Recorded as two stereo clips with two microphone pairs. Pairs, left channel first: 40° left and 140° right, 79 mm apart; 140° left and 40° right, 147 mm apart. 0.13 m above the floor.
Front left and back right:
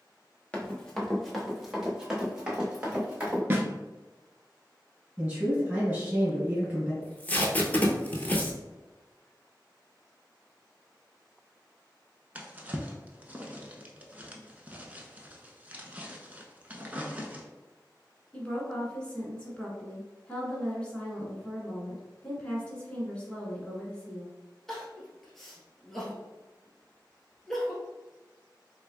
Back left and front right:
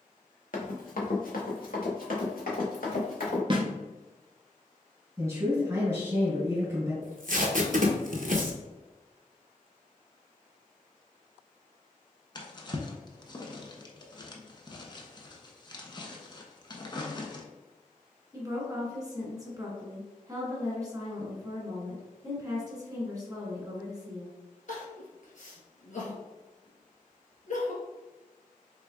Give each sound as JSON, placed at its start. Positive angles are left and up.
{"t": 0.5, "sound": "running footsteps", "azimuth_deg": 115, "distance_m": 1.0}
{"t": 3.5, "sound": "a snare drum", "azimuth_deg": -80, "distance_m": 0.7}
{"t": 5.2, "sound": "a man speaking", "azimuth_deg": -90, "distance_m": 2.0}
{"t": 7.0, "sound": "tape being pulled", "azimuth_deg": -25, "distance_m": 0.7}
{"t": 12.3, "sound": "a drawer", "azimuth_deg": 170, "distance_m": 0.6}
{"t": 18.3, "sound": "a woman speaking", "azimuth_deg": -15, "distance_m": 1.2}
{"t": 24.7, "sound": "crying", "azimuth_deg": 125, "distance_m": 1.1}